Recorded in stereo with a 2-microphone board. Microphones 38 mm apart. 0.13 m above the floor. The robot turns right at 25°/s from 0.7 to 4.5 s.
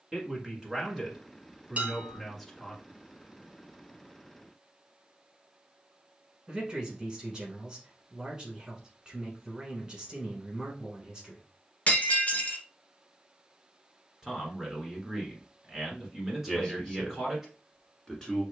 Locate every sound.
0.1 s a man speaking: 20° right (ahead or behind), 1.4 m; by 2.8 s centre (ahead or behind), 1.4 m
1.8 s dishes clattering: 40° right (ahead or behind), 1.7 m; by 2.2 s 30° right (ahead or behind), 1.7 m
6.5 s a man speaking: 20° right (ahead or behind), 1.1 m
11.9 s breaking glass: 35° left (ahead or behind), 1.1 m
14.2 s a man speaking: 15° right (ahead or behind), 1.4 m
16.5 s a man speaking: 10° left (ahead or behind), 1.5 m